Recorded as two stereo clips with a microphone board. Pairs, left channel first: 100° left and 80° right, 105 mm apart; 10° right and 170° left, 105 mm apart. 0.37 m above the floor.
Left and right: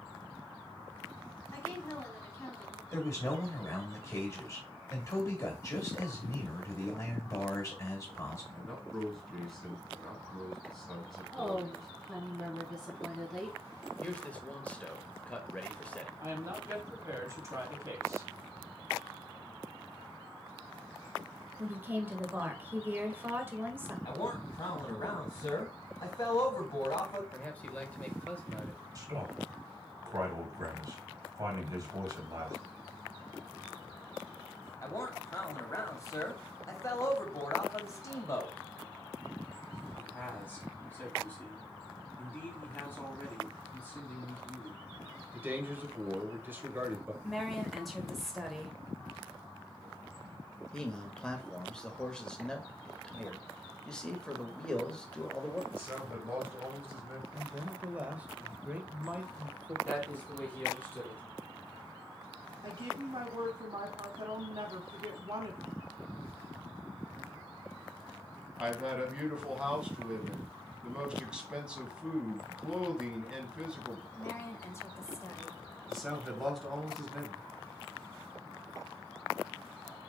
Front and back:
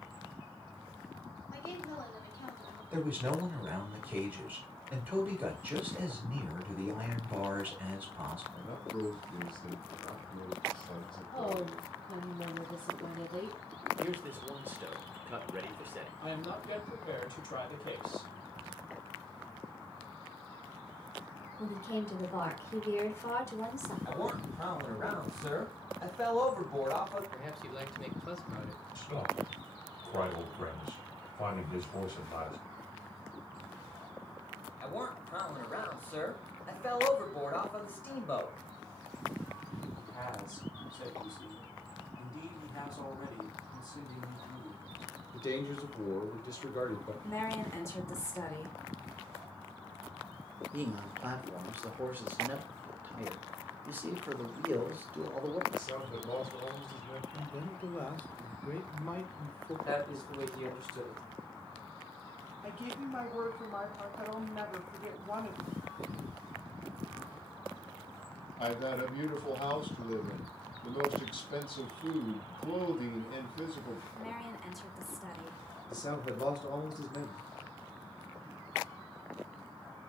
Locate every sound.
1.5 s a woman speaking: 45° left, 2.5 m
2.9 s a man speaking: 110° left, 1.7 m
8.5 s a man speaking: 10° left, 2.5 m
11.3 s a woman speaking: 10° left, 2 m
14.0 s a man speaking: 145° left, 0.8 m
16.2 s a woman speaking: 30° right, 2 m
21.6 s a woman speaking: 35° right, 1.2 m
24.1 s a man speaking: 70° left, 1.6 m
27.3 s a man speaking: 70° left, 0.9 m
28.9 s a man speaking: 35° right, 2 m
34.8 s a man speaking: 55° left, 1.5 m
40.0 s a man speaking: 35° left, 2 m
45.3 s a man speaking: 25° right, 1.2 m
47.2 s a woman speaking: 10° left, 0.9 m
50.7 s a man speaking: 165° left, 0.9 m
55.7 s a man speaking: 20° right, 1.8 m
57.3 s a man speaking: 40° right, 0.8 m
59.9 s a man speaking: 30° left, 2 m
62.6 s a woman speaking: 105° right, 1.5 m
68.6 s a man speaking: straight ahead, 1.8 m
74.2 s a woman speaking: 80° left, 0.9 m
75.9 s a man speaking: 15° left, 1.8 m